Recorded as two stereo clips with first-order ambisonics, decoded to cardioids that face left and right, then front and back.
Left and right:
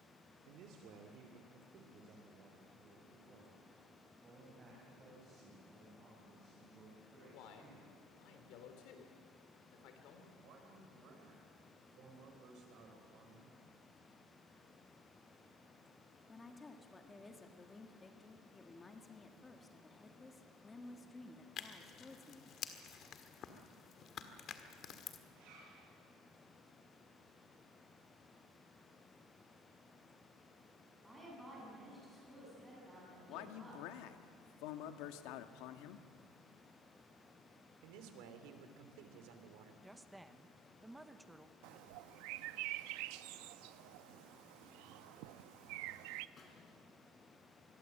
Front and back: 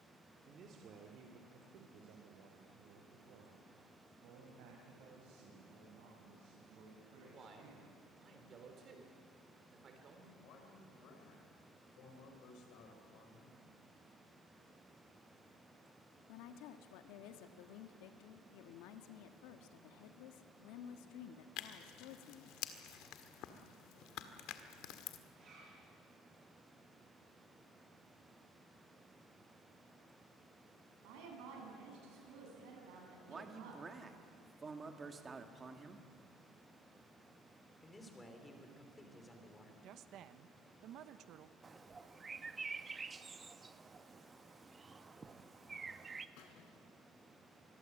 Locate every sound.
0.5 s a man speaking: 120° right, 2 m; by 8.0 s 170° right, 7.5 m
7.3 s a man speaking: 120° left, 3.5 m
10.4 s a man speaking: 40° right, 5 m
16.3 s a woman speaking: 10° left, 1.5 m
21.6 s tearing paper: 35° left, 1.6 m
25.3 s a zipper: 115° right, 8 m
31.0 s a woman speaking: 175° right, 9 m
33.3 s a man speaking: 105° left, 1.5 m
37.8 s a man speaking: 80° right, 3 m
39.8 s a woman speaking: 170° right, 0.9 m
41.6 s a bird: 105° right, 0.6 m
46.4 s a squeak: 20° left, 3.5 m